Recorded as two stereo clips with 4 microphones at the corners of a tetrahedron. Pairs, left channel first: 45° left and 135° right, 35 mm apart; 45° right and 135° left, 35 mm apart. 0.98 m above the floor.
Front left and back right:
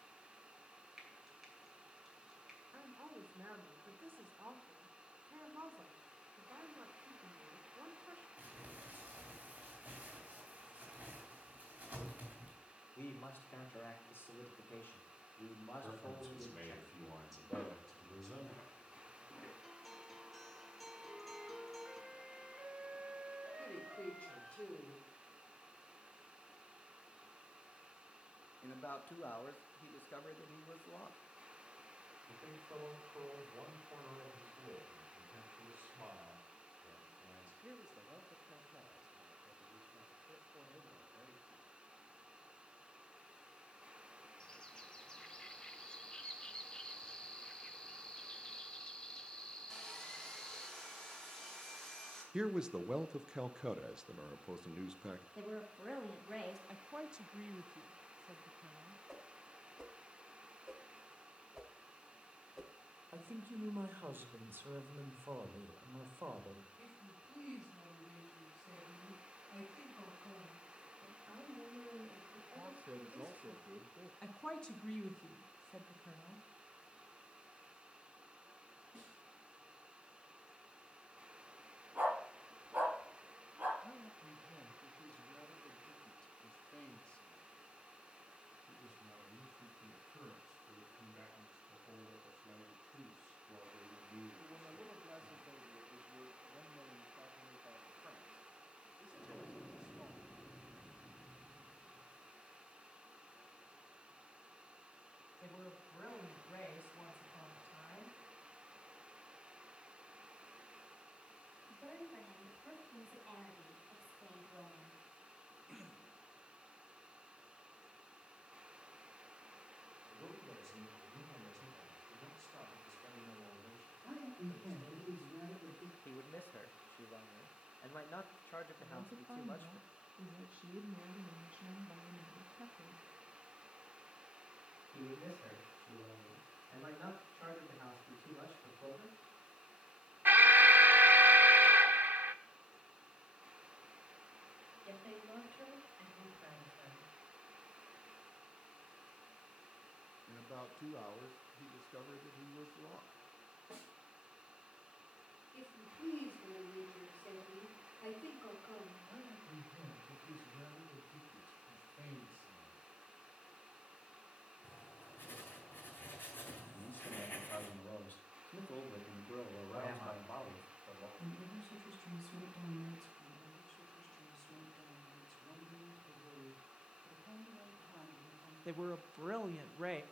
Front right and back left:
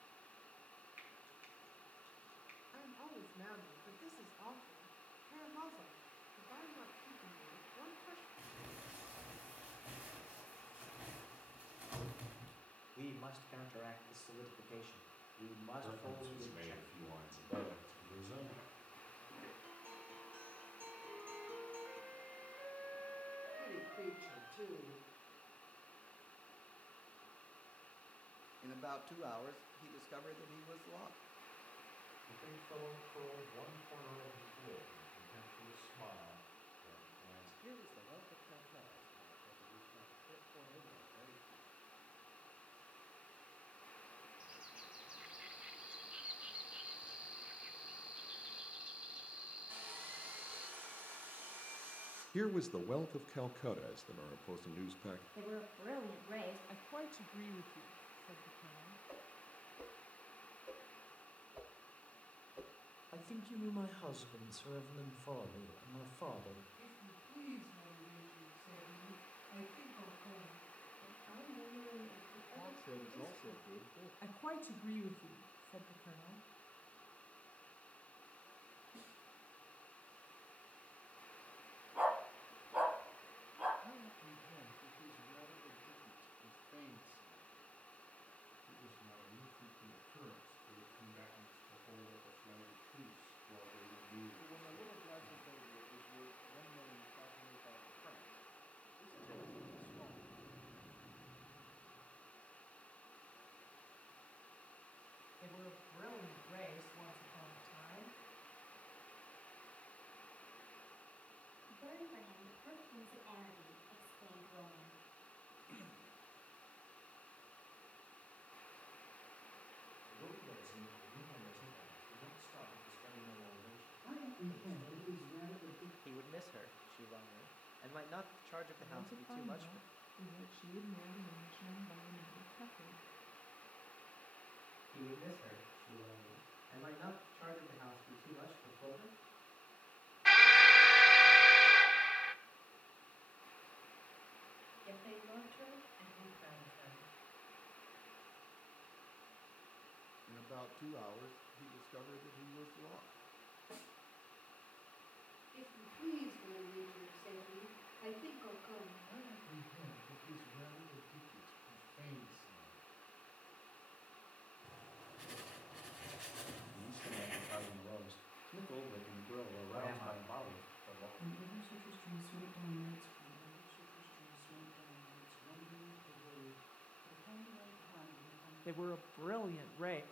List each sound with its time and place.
1.0 s frying: 140° left, 2.5 m
2.7 s a woman speaking: 145° right, 1.6 m
8.4 s crumpling: 175° left, 3.5 m
12.9 s a man speaking: 30° left, 3 m
15.8 s a man speaking: 135° left, 4 m
17.5 s footsteps: 95° left, 4 m; by 19.5 s 120° left, 5 m
19.6 s a guitar: 135° left, 1.1 m
21.0 s a flute: 145° left, 7.5 m
23.6 s a woman speaking: 100° left, 3.5 m
28.6 s a man speaking: 45° left, 1.1 m
32.3 s a man speaking: 175° left, 3 m
37.6 s a man speaking: 155° left, 1.5 m
44.4 s a bird: 100° left, 0.9 m
49.7 s sawing: 125° left, 2.5 m
52.3 s a man speaking: 90° right, 0.5 m
55.4 s a woman speaking: 130° left, 1.4 m
56.7 s a woman speaking: 80° right, 0.5 m
59.1 s a whoosh: 135° left, 1.0 m
63.1 s a woman speaking: 125° right, 1.3 m
66.8 s a woman speaking: 150° left, 6.5 m
71.0 s a woman speaking: 150° left, 3 m
72.5 s a man speaking: 95° right, 0.8 m
74.2 s a woman speaking: 25° right, 1.0 m
78.9 s a snare drum: 155° left, 6 m
82.0 s a dog barking: 175° right, 4.5 m
83.8 s a man speaking: 100° left, 1.4 m
88.7 s a man speaking: 135° left, 5 m
94.4 s a man speaking: 70° right, 1.1 m
99.1 s an explosion: 30° right, 1.6 m
105.4 s a woman speaking: 30° left, 3.5 m
111.7 s a woman speaking: 130° left, 6 m
115.7 s throat clearing: 55° right, 1.2 m
120.1 s a man speaking: 125° left, 4.5 m
124.0 s a man speaking: straight behind, 3 m
126.0 s a man speaking: 60° left, 1.0 m
128.8 s a woman speaking: 95° right, 0.8 m
134.9 s a man speaking: 170° left, 5 m
140.2 s an alarm: 140° right, 0.5 m
144.8 s a woman speaking: 170° left, 3.5 m
150.3 s a man speaking: straight ahead, 0.8 m
153.7 s a snare drum: 160° left, 3 m
155.5 s a woman speaking: 90° left, 4 m
159.1 s a man speaking: straight behind, 4.5 m
164.6 s writing: 70° left, 4 m
166.7 s a man speaking: 15° left, 2.0 m
169.7 s a man speaking: 165° left, 3.5 m
171.2 s a woman speaking: 135° left, 5 m
173.2 s a woman speaking: 120° left, 3 m
178.7 s a woman speaking: 55° right, 0.6 m